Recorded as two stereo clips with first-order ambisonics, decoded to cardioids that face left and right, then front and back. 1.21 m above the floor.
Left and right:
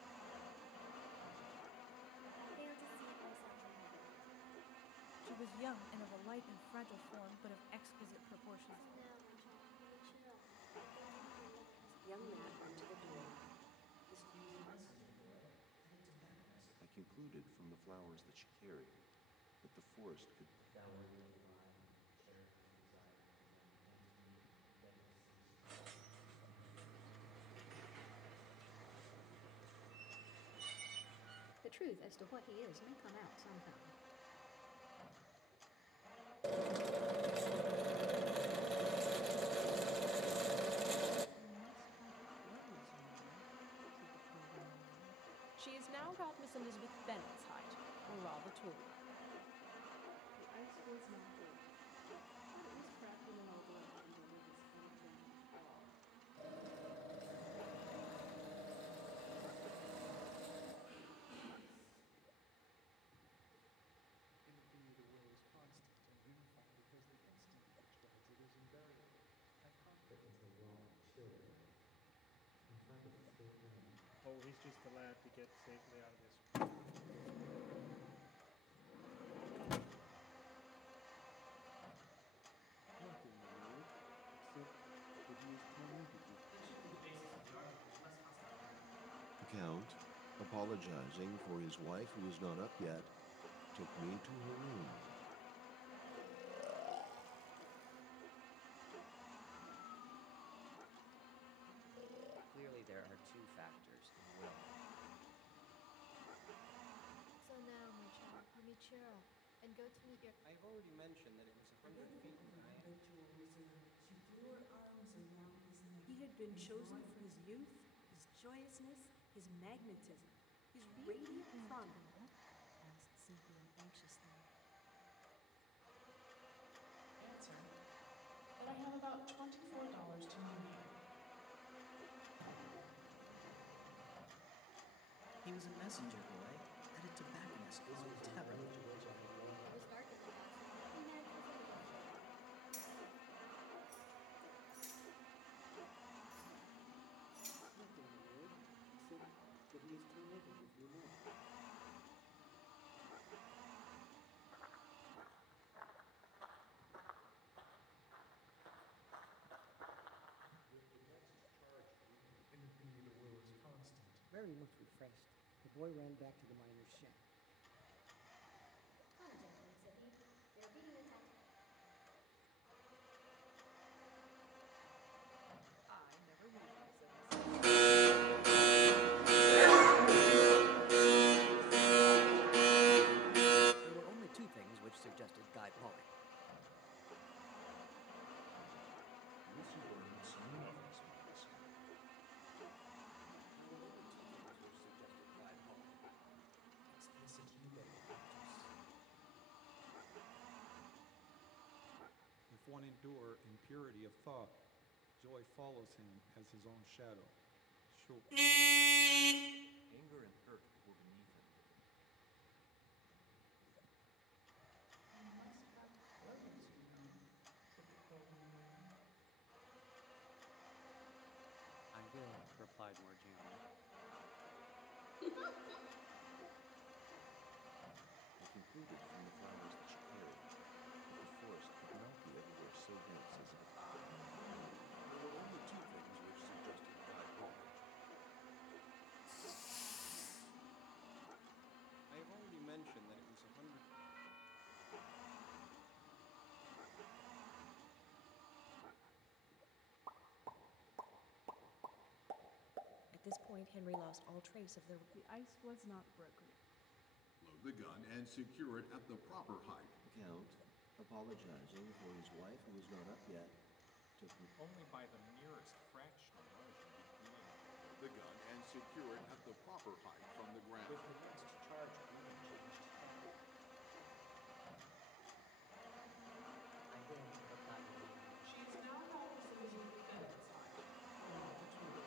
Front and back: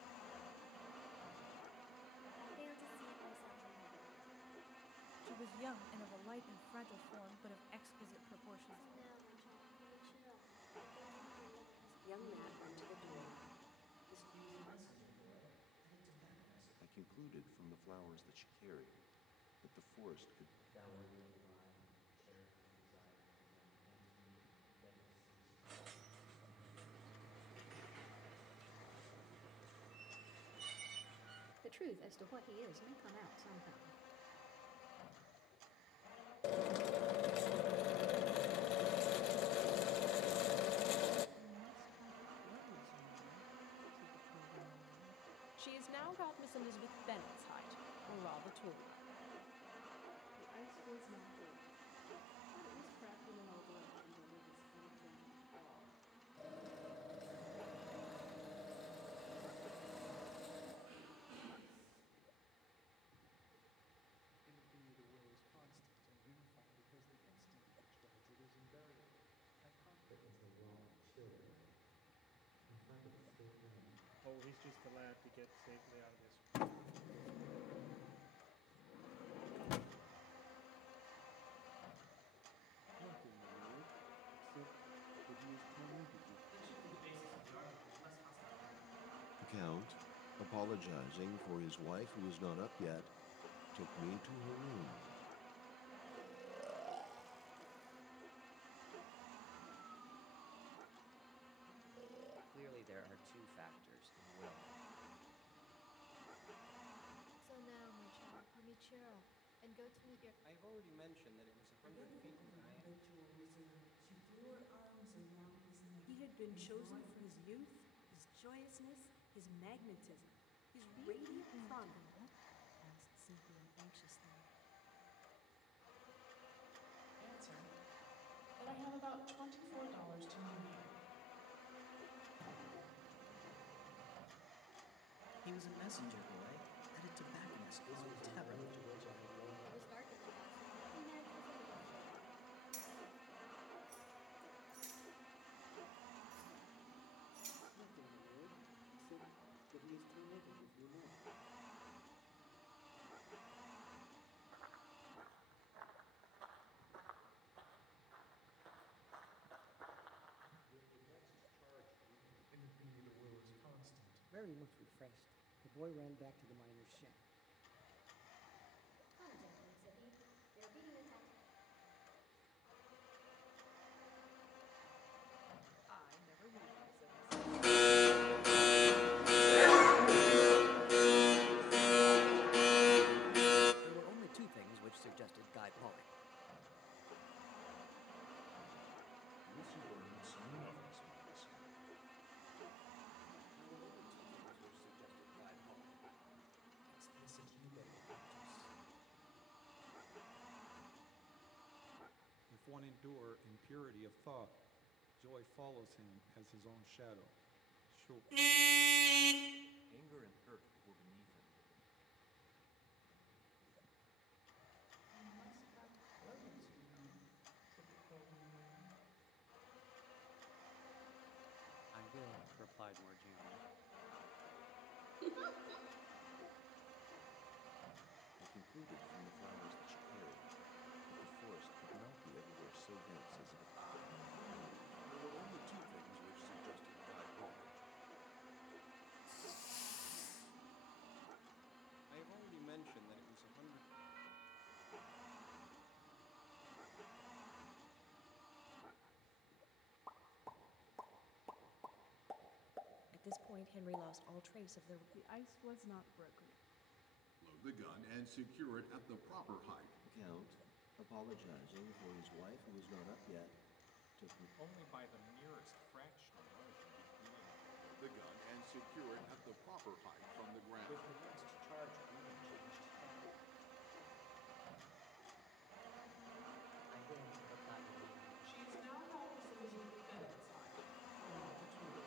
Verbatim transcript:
Failed to see it myself. She was young and of a light and fragile form, but of exquisite proportions. Young Matt went to the door. I concluded from the flowers that she carried that the forest could... The truth as to what he is may come out sometime. She is now about Miss Elizabeth Bennet's height, or rather tall. The ice was not good. But it was cracking and over and under this The will is constant and unified because the instant which guides it is invariable and confident. Oh, he's just allowed to get safely out of this. Nothing new, except that he is tormented. The Count, apologizing for his wife who was not up yet, took me to her room. Clearly there are two factors in will. So now, my child, you may cheer up and go to meet your... I've already mentioned that it was a hundred feet high. She threw her arms around his neck. He had been chosen for his youth, his joyousness, his magnetism, his radiant front. Asked simply and anxiously. Answer that I have about twenty-four dollars to move here. He was a messenger boy at a tobacconist called Tavern. It was dark at the last. Nothing weird, except that he is tormented if you know. Barry looked refreshed. The boy ran back to the miner's shack. Come, gentlemen, said he. They are beating the tent. I never realized that. There were only two things which suggested Guy Pollock. With your words, nothing speaks. If one endure impurity of thought, joy follows him as his own shadow. Sure. Anger and hurt were beneath him. You must have clothes, you know, said the clothing man. I will, replied Morgiana. I concluded from the flowers that she carried that the forest could not be everywhere so dense as it appeared. There were only two things which suggested Guy Pollock. I have already mentioned that it was a hundred... At this point, Henry lost all trace of the... The ice was not broken. Load the gun and secure it at the proper height. The Count, apologizing for his wife who was not up yet, took me... Only by the merest fraction of motion between Load the gun and secure it at the proper height from the ground. With the next charge being changed. I didn't reply to me. She is now called Miss Elizabeth Bennet's height.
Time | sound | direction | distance
2.4 | a woman speaking | 70° right | 3.5 m
5.2 | a woman speaking | 85° left | 0.6 m
8.7 | a woman speaking | 85° right | 4 m
12.0 | a woman speaking | 40° right | 3 m
14.3 | a man speaking | 145° right | 5.5 m
16.8 | a man speaking | 25° right | 1.4 m
20.6 | a man speaking | 75° right | 6 m
25.6 | a squeak | 125° right | 0.6 m
31.6 | a woman speaking | 120° left | 1.0 m
36.4 | a drill | 25° right | 0.9 m
41.4 | a woman speaking | 165° right | 1.0 m
45.6 | a woman speaking | 10° right | 0.6 m
50.4 | a woman speaking | 80° right | 2.5 m
56.4 | a drill | 75° right | 9 m
60.8 | throat clearing | 155° right | 8 m
64.5 | a man speaking | 85° right | 3 m
70.1 | a man speaking | 170° right | 5.5 m
74.2 | a man speaking | 165° left | 0.8 m
76.5 | a sliding door | 25° left | 0.8 m
83.0 | a man speaking | 155° left | 0.9 m
86.5 | a man speaking | 160° right | 10 m
89.4 | a man speaking | 30° right | 0.5 m
96.1 | snoring | 110° left | 1.0 m
102.5 | a man speaking | 110° right | 1.0 m
107.4 | a woman speaking | 70° left | 0.9 m
110.4 | a man speaking | 90° right | 1.8 m
111.8 | a woman speaking | 115° right | 8 m
116.1 | a woman speaking | 10° left | 1.5 m
121.0 | a woman speaking | 30° right | 1.2 m
127.2 | a woman speaking | 120° right | 6 m
132.4 | a sliding door | 90° right | 7.5 m
135.4 | a man speaking | 15° left | 2.5 m
137.9 | a man speaking | 50° right | 3.5 m
139.6 | a woman speaking | 90° right | 3 m
142.7 | keys jangling | 145° right | 6.5 m
147.8 | a man speaking | 20° right | 2.5 m
154.5 | running footsteps | 165° right | 3 m
160.7 | a man speaking | 95° right | 4.5 m
162.5 | a man speaking | 175° right | 4.5 m
164.3 | a man speaking | 105° right | 0.7 m
169.1 | a woman speaking | 135° right | 4.5 m
175.9 | a woman speaking | 65° right | 1.4 m
177.3 | an alarm | 65° right | 1.0 m
183.8 | a man speaking | 5° right | 0.5 m
189.5 | a man speaking | 100° right | 3.5 m
193.6 | a man speaking | 130° right | 4 m
196.9 | a woman speaking | 50° right | 4 m
202.5 | a man speaking | 130° right | 0.8 m
208.3 | a car horn | 130° right | 3 m
209.9 | a man speaking | 100° right | 1.2 m
215.1 | a woman speaking | 80° right | 6.5 m
221.9 | a man speaking | 35° left | 0.7 m
225.2 | a giggle | 175° right | 2.5 m
228.4 | a man speaking | 65° right | 1.0 m
233.8 | a woman speaking | 150° right | 7 m
235.1 | a man speaking | 115° right | 1.8 m
239.3 | a hiss | 20° left | 0.7 m
242.1 | a man speaking | 25° left | 0.9 m
243.9 | a doorbell | 170° right | 6.5 m
250.1 | a pop | 90° right | 2.0 m
253.1 | a woman speaking | 60° left | 0.9 m
255.1 | a woman speaking | 10° left | 0.7 m
257.4 | a man speaking | 155° left | 2.5 m
260.1 | a man speaking | 30° right | 1.7 m
264.6 | a man speaking | 35° left | 1.5 m
267.8 | a man speaking | 150° left | 1.0 m
270.9 | a man speaking | 100° right | 2.5 m
276.9 | a man speaking | 150° right | 3.5 m
278.4 | a woman speaking | 80° right | 9.5 m